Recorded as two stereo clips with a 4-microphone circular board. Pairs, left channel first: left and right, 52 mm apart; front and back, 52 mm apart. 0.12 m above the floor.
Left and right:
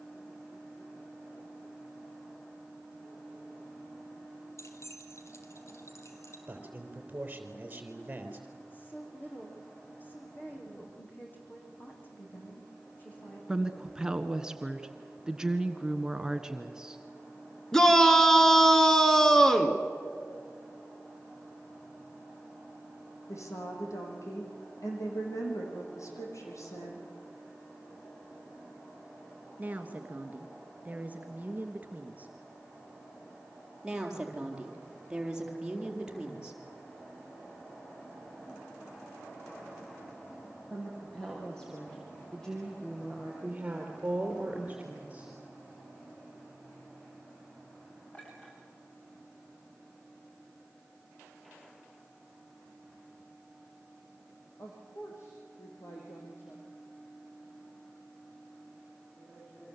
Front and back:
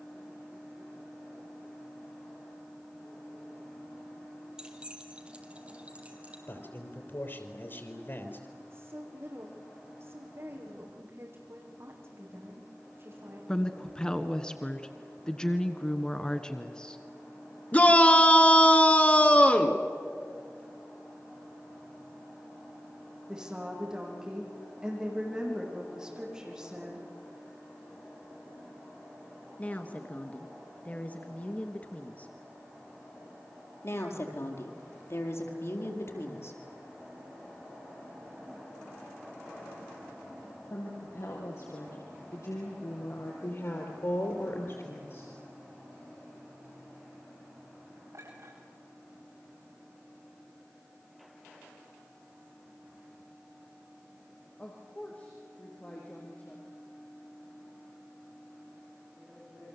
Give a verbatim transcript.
But in proportion as she advanced, so little, so very little compared to what ought to be done, she thought. From the Qu'Appelle westward, the journey grew more arduous. Goal! They saw the donkey, and they remembered what the scripture said. Now, said Gandhi, there is a communion between us. Now, said Gandhi, there is a communion between us. From the Qu'Appelle westward, the journey grew more arduous. We had all our instruments. Of course, replied Johnny Chuck.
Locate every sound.
4.6 s keys jangling: 105° left, 2.5 m; by 6.4 s 120° left, 3 m
6.5 s a man speaking: 30° right, 3.5 m
8.6 s a woman speaking: 145° left, 6.5 m
13.5 s a woman speaking: 35° right, 1.3 m
17.7 s a shout: 20° left, 1.9 m
23.3 s a woman speaking: 100° left, 6.5 m
29.6 s a woman speaking: 45° right, 1.6 m
33.8 s a woman speaking: 15° right, 4 m
40.7 s a woman speaking: 10° left, 4.5 m
43.4 s a woman speaking: 25° right, 3.5 m
48.1 s a clink: 155° left, 8.5 m
54.6 s a woman speaking: 60° left, 4.5 m